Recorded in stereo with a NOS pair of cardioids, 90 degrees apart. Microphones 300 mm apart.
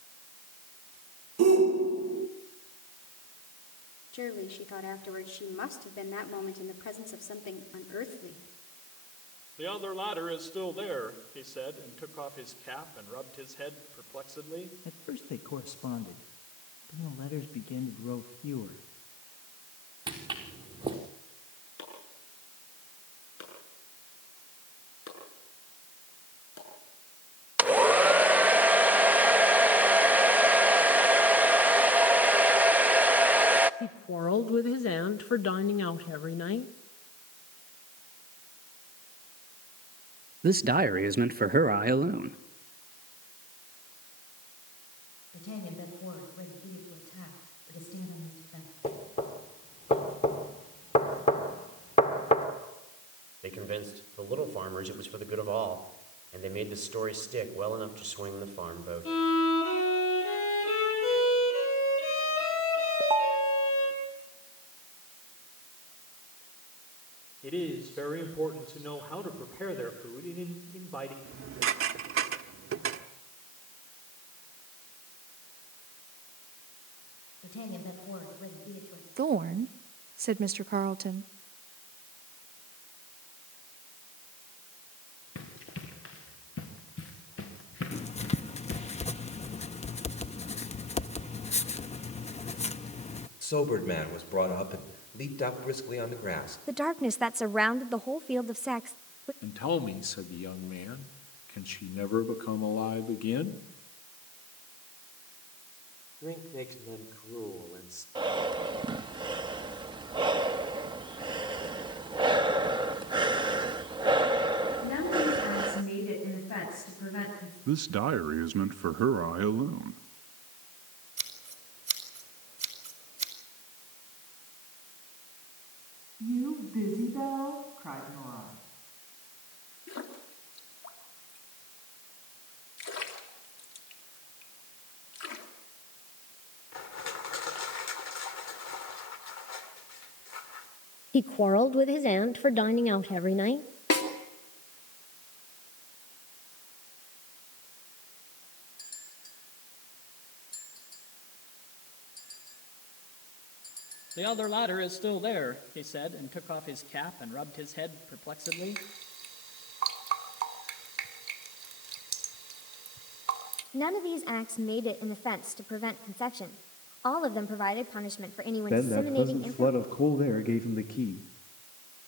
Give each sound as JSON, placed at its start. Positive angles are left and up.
{"t": 1.4, "sound": "a shout", "azimuth_deg": -60, "distance_m": 1.4}
{"t": 4.1, "sound": "a woman speaking", "azimuth_deg": 60, "distance_m": 2.5}
{"t": 9.6, "sound": "a man speaking", "azimuth_deg": 0, "distance_m": 3.0}
{"t": 14.8, "sound": "a man speaking", "azimuth_deg": 65, "distance_m": 1.2}
{"t": 20.1, "sound": "footsteps", "azimuth_deg": -15, "distance_m": 5.0}
{"t": 21.8, "sound": "chopping", "azimuth_deg": 65, "distance_m": 7.0}
{"t": 27.6, "sound": "a hair dryer", "azimuth_deg": -5, "distance_m": 0.6}
{"t": 33.8, "sound": "a woman speaking", "azimuth_deg": 50, "distance_m": 1.3}
{"t": 40.4, "sound": "a man speaking", "azimuth_deg": -30, "distance_m": 0.7}
{"t": 45.3, "sound": "a woman speaking", "azimuth_deg": 55, "distance_m": 5.0}
{"t": 48.8, "sound": "knocking", "azimuth_deg": 25, "distance_m": 2.0}
{"t": 53.4, "sound": "a man speaking", "azimuth_deg": -25, "distance_m": 4.5}
{"t": 59.0, "sound": "a violin", "azimuth_deg": 45, "distance_m": 7.0}
{"t": 63.0, "sound": "a ringtone", "azimuth_deg": -15, "distance_m": 0.6}
{"t": 67.4, "sound": "a man speaking", "azimuth_deg": 5, "distance_m": 3.5}
{"t": 71.2, "sound": "dishes clattering", "azimuth_deg": -45, "distance_m": 1.4}
{"t": 77.4, "sound": "a woman speaking", "azimuth_deg": 50, "distance_m": 4.5}
{"t": 79.2, "sound": "a woman speaking", "azimuth_deg": -35, "distance_m": 0.7}
{"t": 85.3, "sound": "running footsteps", "azimuth_deg": 45, "distance_m": 5.0}
{"t": 87.9, "sound": "writing", "azimuth_deg": 20, "distance_m": 0.7}
{"t": 93.4, "sound": "a man speaking", "azimuth_deg": 30, "distance_m": 4.0}
{"t": 96.7, "sound": "a woman speaking", "azimuth_deg": 0, "distance_m": 0.6}
{"t": 99.4, "sound": "a man speaking", "azimuth_deg": 60, "distance_m": 1.6}
{"t": 106.2, "sound": "a man speaking", "azimuth_deg": 10, "distance_m": 3.5}
{"t": 108.2, "sound": "breathing", "azimuth_deg": -15, "distance_m": 1.0}
{"t": 114.8, "sound": "a woman speaking", "azimuth_deg": 60, "distance_m": 8.0}
{"t": 117.7, "sound": "a man speaking", "azimuth_deg": -55, "distance_m": 0.6}
{"t": 121.2, "sound": "scissors", "azimuth_deg": -25, "distance_m": 4.5}
{"t": 126.2, "sound": "a woman speaking", "azimuth_deg": 0, "distance_m": 8.0}
{"t": 129.9, "sound": "a splash", "azimuth_deg": 60, "distance_m": 3.5}
{"t": 136.7, "sound": "crushing", "azimuth_deg": 60, "distance_m": 3.0}
{"t": 141.1, "sound": "a woman speaking", "azimuth_deg": 25, "distance_m": 0.6}
{"t": 143.9, "sound": "a snare drum", "azimuth_deg": 55, "distance_m": 3.0}
{"t": 148.8, "sound": "a bell", "azimuth_deg": 15, "distance_m": 5.0}
{"t": 154.2, "sound": "a man speaking", "azimuth_deg": 35, "distance_m": 1.3}
{"t": 158.4, "sound": "dripping", "azimuth_deg": -45, "distance_m": 2.5}
{"t": 163.7, "sound": "a woman speaking", "azimuth_deg": 15, "distance_m": 1.1}
{"t": 168.7, "sound": "a man speaking", "azimuth_deg": 30, "distance_m": 1.4}